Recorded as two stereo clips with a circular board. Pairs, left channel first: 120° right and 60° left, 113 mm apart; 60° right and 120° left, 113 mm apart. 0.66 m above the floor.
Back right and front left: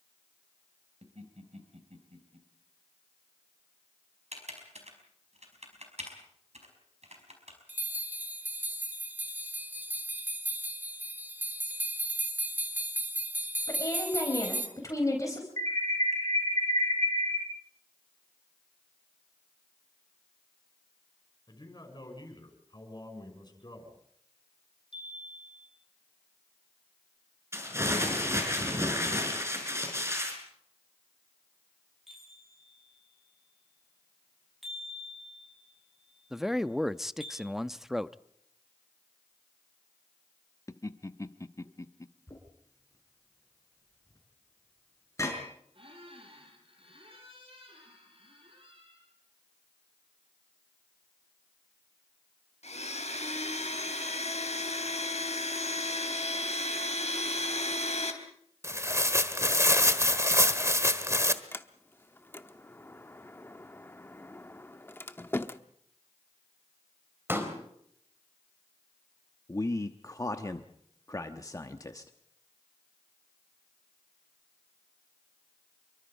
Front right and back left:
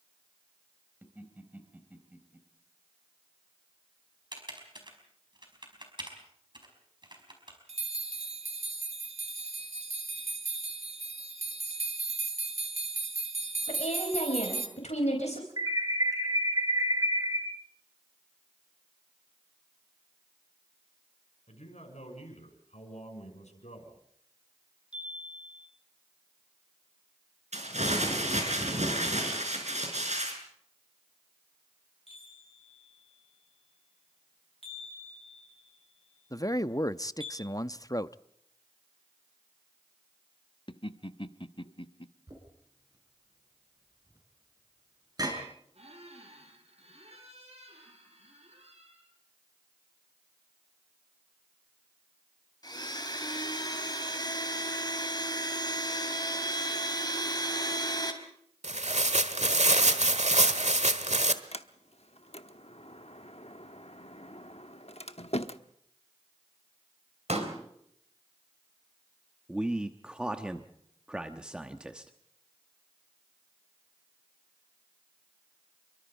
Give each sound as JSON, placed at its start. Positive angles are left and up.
{"t": 1.0, "sound": "laughter", "azimuth_deg": 45, "distance_m": 4.0}
{"t": 4.3, "sound": "typing on a keyboard", "azimuth_deg": 70, "distance_m": 5.0}
{"t": 7.7, "sound": "a bell", "azimuth_deg": 135, "distance_m": 2.0}
{"t": 13.7, "sound": "a woman speaking", "azimuth_deg": -60, "distance_m": 4.5}
{"t": 15.6, "sound": "an alarm", "azimuth_deg": 65, "distance_m": 7.0}
{"t": 21.5, "sound": "a man speaking", "azimuth_deg": -70, "distance_m": 6.0}
{"t": 24.9, "sound": "a chime", "azimuth_deg": -160, "distance_m": 6.0}
{"t": 27.5, "sound": "crumpling", "azimuth_deg": 125, "distance_m": 5.5}
{"t": 32.1, "sound": "a chime", "azimuth_deg": -30, "distance_m": 6.5}
{"t": 36.3, "sound": "a man speaking", "azimuth_deg": -25, "distance_m": 0.6}
{"t": 40.7, "sound": "laughter", "azimuth_deg": -70, "distance_m": 1.1}
{"t": 42.3, "sound": "knocking", "azimuth_deg": 175, "distance_m": 5.5}
{"t": 45.7, "sound": "a squeak", "azimuth_deg": 95, "distance_m": 6.0}
{"t": 52.6, "sound": "a blender", "azimuth_deg": -110, "distance_m": 3.5}
{"t": 58.6, "sound": "tearing paper", "azimuth_deg": 125, "distance_m": 1.4}
{"t": 61.5, "sound": "a sliding door", "azimuth_deg": -55, "distance_m": 1.0}
{"t": 67.3, "sound": "a pop", "azimuth_deg": 130, "distance_m": 4.0}
{"t": 69.5, "sound": "a man speaking", "azimuth_deg": -160, "distance_m": 1.0}